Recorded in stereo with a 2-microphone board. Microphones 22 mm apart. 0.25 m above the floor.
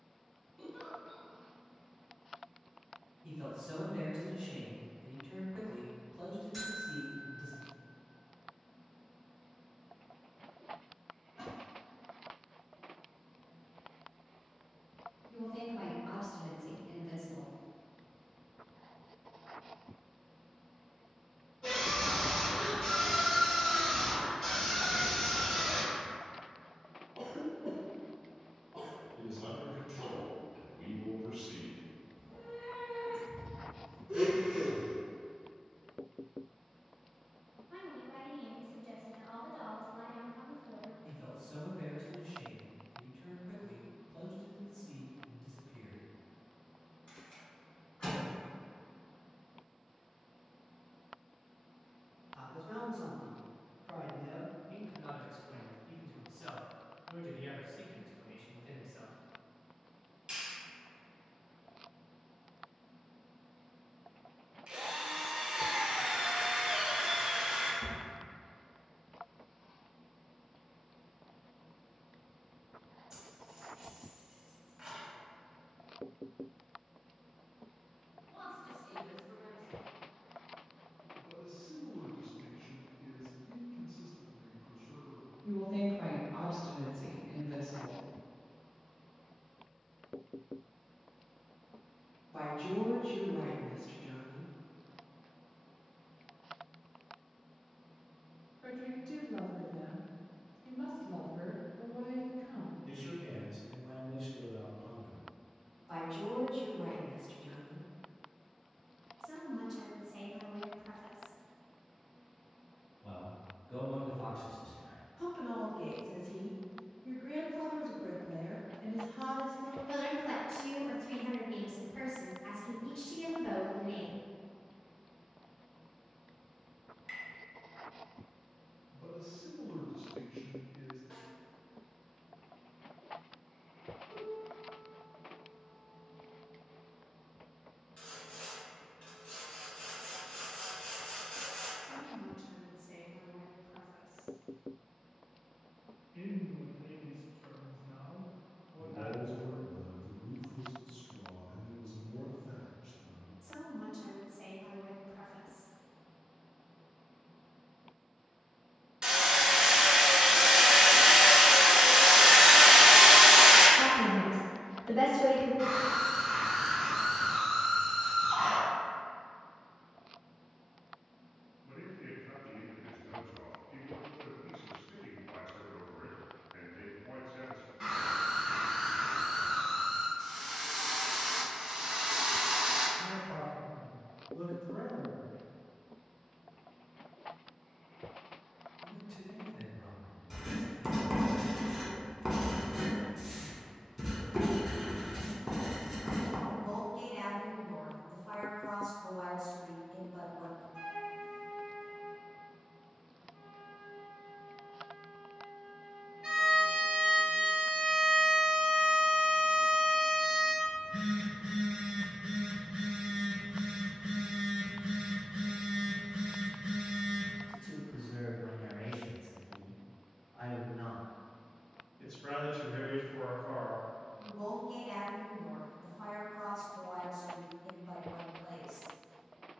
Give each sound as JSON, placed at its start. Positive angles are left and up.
{"t": 0.6, "sound": "a giggle", "side_deg": 10, "distance_m": 0.6}
{"t": 3.2, "sound": "a man speaking", "side_deg": -45, "distance_m": 1.2}
{"t": 6.5, "sound": "a buzzer", "side_deg": 5, "distance_m": 1.3}
{"t": 11.4, "sound": "a splash", "side_deg": -15, "distance_m": 1.3}
{"t": 15.3, "sound": "a woman speaking", "side_deg": 10, "distance_m": 1.1}
{"t": 21.6, "sound": "a scream", "side_deg": 30, "distance_m": 1.9}
{"t": 27.1, "sound": "a cough", "side_deg": -20, "distance_m": 1.4}
{"t": 29.2, "sound": "a man speaking", "side_deg": -20, "distance_m": 1.1}
{"t": 32.2, "sound": "a cat meowing", "side_deg": 60, "distance_m": 0.7}
{"t": 34.1, "sound": "a blender", "side_deg": -50, "distance_m": 1.2}
{"t": 37.7, "sound": "a woman speaking", "side_deg": -20, "distance_m": 1.2}
{"t": 41.0, "sound": "a man speaking", "side_deg": 25, "distance_m": 1.6}
{"t": 47.1, "sound": "a rattle", "side_deg": 45, "distance_m": 1.9}
{"t": 52.3, "sound": "a man speaking", "side_deg": -20, "distance_m": 1.5}
{"t": 54.7, "sound": "a man speaking", "side_deg": 15, "distance_m": 1.7}
{"t": 60.3, "sound": "a clap", "side_deg": -40, "distance_m": 0.9}
{"t": 64.7, "sound": "a drill", "side_deg": -45, "distance_m": 0.5}
{"t": 67.8, "sound": "a thud", "side_deg": 45, "distance_m": 0.7}
{"t": 73.1, "sound": "keys jangling", "side_deg": -30, "distance_m": 0.7}
{"t": 78.3, "sound": "a woman speaking", "side_deg": -20, "distance_m": 1.5}
{"t": 81.2, "sound": "a man speaking", "side_deg": 25, "distance_m": 1.6}
{"t": 85.4, "sound": "a woman speaking", "side_deg": 20, "distance_m": 1.1}
{"t": 92.3, "sound": "a woman speaking", "side_deg": 15, "distance_m": 1.3}
{"t": 98.6, "sound": "a woman speaking", "side_deg": 40, "distance_m": 1.4}
{"t": 102.8, "sound": "a man speaking", "side_deg": 25, "distance_m": 2.0}
{"t": 105.9, "sound": "a woman speaking", "side_deg": 0, "distance_m": 1.5}
{"t": 109.2, "sound": "a woman speaking", "side_deg": 0, "distance_m": 1.0}
{"t": 113.0, "sound": "a man speaking", "side_deg": 20, "distance_m": 1.1}
{"t": 115.2, "sound": "a woman speaking", "side_deg": 25, "distance_m": 1.1}
{"t": 119.9, "sound": "a woman speaking", "side_deg": 30, "distance_m": 1.6}
{"t": 127.1, "sound": "tapping", "side_deg": -5, "distance_m": 0.7}
{"t": 128.9, "sound": "a man speaking", "side_deg": 10, "distance_m": 1.4}
{"t": 131.1, "sound": "a snare drum", "side_deg": 30, "distance_m": 0.9}
{"t": 134.1, "sound": "a piano", "side_deg": 75, "distance_m": 0.9}
{"t": 138.0, "sound": "sawing", "side_deg": 65, "distance_m": 1.2}
{"t": 141.8, "sound": "a woman speaking", "side_deg": 30, "distance_m": 1.7}
{"t": 146.1, "sound": "a woman speaking", "side_deg": -20, "distance_m": 1.6}
{"t": 148.8, "sound": "a man speaking", "side_deg": 35, "distance_m": 1.3}
{"t": 153.4, "sound": "a woman speaking", "side_deg": 15, "distance_m": 1.0}
{"t": 159.0, "sound": "hammering", "side_deg": -40, "distance_m": 1.0}
{"t": 163.8, "sound": "a woman speaking", "side_deg": -20, "distance_m": 1.7}
{"t": 165.6, "sound": "a scream", "side_deg": -20, "distance_m": 1.1}
{"t": 171.7, "sound": "a man speaking", "side_deg": -5, "distance_m": 1.7}
{"t": 177.8, "sound": "a scream", "side_deg": -20, "distance_m": 1.0}
{"t": 180.2, "sound": "a drill", "side_deg": 5, "distance_m": 1.9}
{"t": 181.5, "sound": "a drill", "side_deg": -60, "distance_m": 0.6}
{"t": 183.0, "sound": "a man speaking", "side_deg": 20, "distance_m": 1.1}
{"t": 188.8, "sound": "a man speaking", "side_deg": 5, "distance_m": 1.3}
{"t": 190.3, "sound": "writing", "side_deg": 0, "distance_m": 0.7}
{"t": 196.5, "sound": "a woman speaking", "side_deg": 5, "distance_m": 1.7}
{"t": 200.7, "sound": "a flute", "side_deg": -35, "distance_m": 0.9}
{"t": 203.3, "sound": "a flute", "side_deg": 30, "distance_m": 1.5}
{"t": 206.2, "sound": "a violin", "side_deg": -35, "distance_m": 0.6}
{"t": 210.6, "sound": "a phone buzzing", "side_deg": -55, "distance_m": 0.7}
{"t": 217.5, "sound": "a man speaking", "side_deg": 45, "distance_m": 1.6}
{"t": 222.0, "sound": "a man speaking", "side_deg": 25, "distance_m": 1.6}
{"t": 224.2, "sound": "a woman speaking", "side_deg": 0, "distance_m": 1.6}